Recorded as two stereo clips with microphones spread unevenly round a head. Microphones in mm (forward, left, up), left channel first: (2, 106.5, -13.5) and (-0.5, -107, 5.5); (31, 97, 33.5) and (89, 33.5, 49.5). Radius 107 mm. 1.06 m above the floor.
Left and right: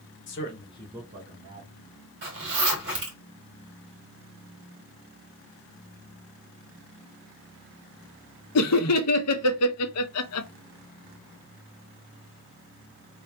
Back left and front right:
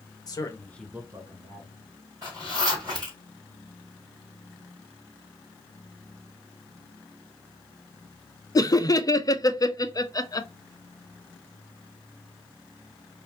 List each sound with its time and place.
0.3 s a man speaking: 105° left, 1.0 m; by 1.7 s 75° right, 1.1 m
2.2 s a zipper: 110° right, 1.2 m
8.6 s laughter: 85° left, 0.5 m